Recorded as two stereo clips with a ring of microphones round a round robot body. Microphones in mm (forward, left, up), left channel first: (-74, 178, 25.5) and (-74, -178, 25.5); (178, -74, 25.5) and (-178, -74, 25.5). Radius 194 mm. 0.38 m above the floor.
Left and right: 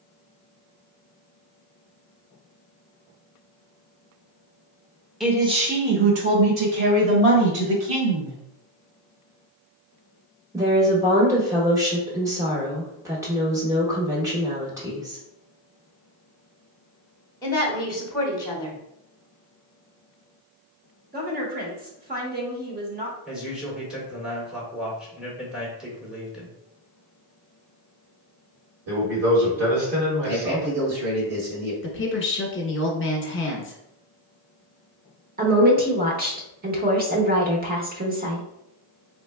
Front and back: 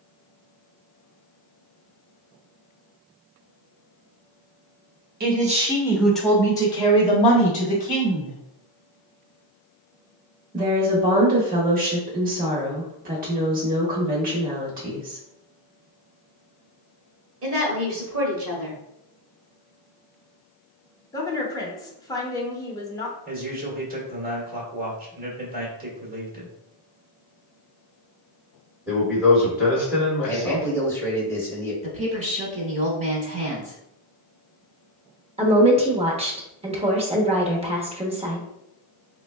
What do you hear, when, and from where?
5.2 s a man speaking: straight behind, 0.8 m; by 8.4 s 65° right, 2 m
10.5 s a woman speaking: 160° right, 0.9 m
17.4 s a woman speaking: 165° left, 1.2 m
21.1 s a woman speaking: 70° right, 0.9 m
23.2 s a man speaking: 175° right, 1.4 m
28.9 s a man speaking: 95° right, 1.9 m
30.2 s a man speaking: 80° right, 1.7 m
31.8 s a woman speaking: 120° left, 1.1 m
35.4 s a woman speaking: 125° right, 0.9 m